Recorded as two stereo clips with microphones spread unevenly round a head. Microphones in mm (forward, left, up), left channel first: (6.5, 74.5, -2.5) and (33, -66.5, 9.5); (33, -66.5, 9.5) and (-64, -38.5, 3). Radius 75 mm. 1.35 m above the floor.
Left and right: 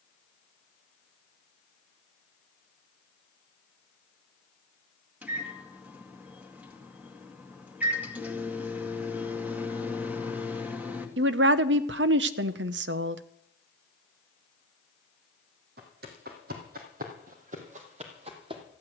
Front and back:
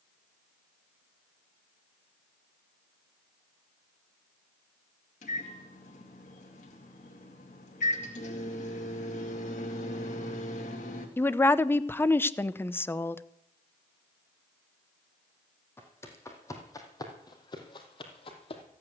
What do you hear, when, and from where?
5.2 s a microwave: straight ahead, 2 m
11.2 s a woman speaking: 85° right, 0.8 m
15.8 s footsteps: 80° right, 4.5 m; by 18.6 s 30° right, 3.5 m